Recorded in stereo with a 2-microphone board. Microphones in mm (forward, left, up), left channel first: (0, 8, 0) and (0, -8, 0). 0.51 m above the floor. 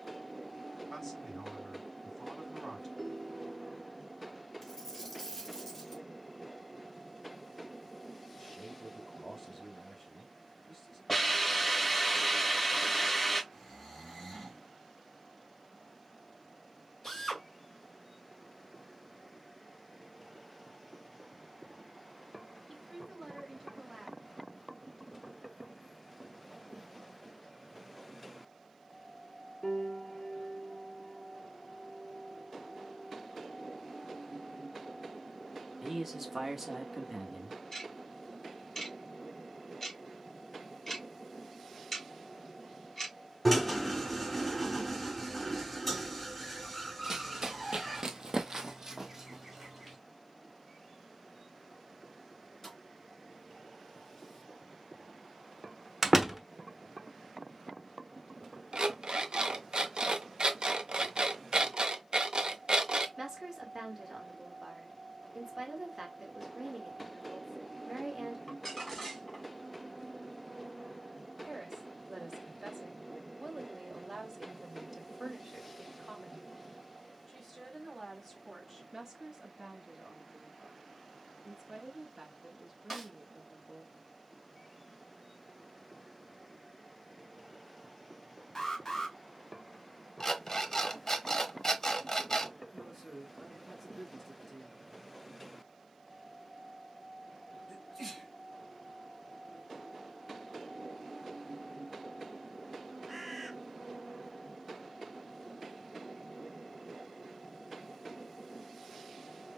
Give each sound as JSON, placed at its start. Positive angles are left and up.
{"t": 0.9, "sound": "a man speaking", "side_deg": 15, "distance_m": 3.5}
{"t": 3.0, "sound": "a ringtone", "side_deg": -10, "distance_m": 1.6}
{"t": 4.6, "sound": "a dropped coin", "side_deg": 10, "distance_m": 2.5}
{"t": 8.3, "sound": "a man speaking", "side_deg": 5, "distance_m": 3.5}
{"t": 11.1, "sound": "a hiss", "side_deg": 10, "distance_m": 2.5}
{"t": 13.5, "sound": "snoring", "side_deg": 0, "distance_m": 3.5}
{"t": 17.0, "sound": "a drill", "side_deg": 15, "distance_m": 1.9}
{"t": 22.7, "sound": "a woman speaking", "side_deg": -10, "distance_m": 2.5}
{"t": 29.6, "sound": "a piano", "side_deg": 5, "distance_m": 0.7}
{"t": 35.8, "sound": "a man speaking", "side_deg": -20, "distance_m": 0.9}
{"t": 37.7, "sound": "ticking", "side_deg": 20, "distance_m": 2.5}
{"t": 43.5, "sound": "a drill", "side_deg": 5, "distance_m": 1.7}
{"t": 47.0, "sound": "running footsteps", "side_deg": -40, "distance_m": 0.9}
{"t": 52.6, "sound": "a thud", "side_deg": 20, "distance_m": 3.0}
{"t": 56.0, "sound": "a door slam", "side_deg": -15, "distance_m": 0.6}
{"t": 58.7, "sound": "an alarm clock", "side_deg": -75, "distance_m": 0.6}
{"t": 63.2, "sound": "a woman speaking", "side_deg": -30, "distance_m": 1.4}
{"t": 68.5, "sound": "crumpling", "side_deg": 15, "distance_m": 3.0}
{"t": 71.4, "sound": "a woman speaking", "side_deg": -30, "distance_m": 1.7}
{"t": 77.3, "sound": "a woman speaking", "side_deg": 0, "distance_m": 3.0}
{"t": 78.9, "sound": "a woman speaking", "side_deg": -25, "distance_m": 0.9}
{"t": 82.9, "sound": "a snare drum", "side_deg": -5, "distance_m": 1.6}
{"t": 88.5, "sound": "an alarm", "side_deg": 30, "distance_m": 1.2}
{"t": 90.2, "sound": "an alarm clock", "side_deg": 30, "distance_m": 0.9}
{"t": 92.7, "sound": "a man speaking", "side_deg": -15, "distance_m": 1.6}
{"t": 97.7, "sound": "a sneeze", "side_deg": 5, "distance_m": 3.0}
{"t": 103.1, "sound": "a bird", "side_deg": -5, "distance_m": 0.5}